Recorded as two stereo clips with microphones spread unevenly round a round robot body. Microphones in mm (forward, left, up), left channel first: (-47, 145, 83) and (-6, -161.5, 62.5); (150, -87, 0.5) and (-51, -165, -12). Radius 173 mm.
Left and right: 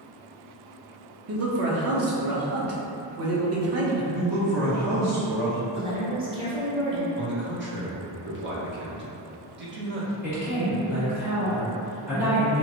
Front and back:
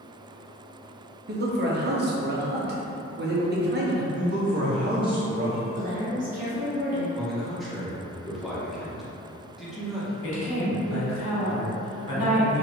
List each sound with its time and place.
1.3 s a man speaking: 120° right, 0.8 m
4.1 s a man speaking: 115° right, 1.0 m
5.7 s a woman speaking: 145° right, 1.0 m
7.2 s a man speaking: 70° right, 1.0 m
10.2 s a woman speaking: straight ahead, 1.3 m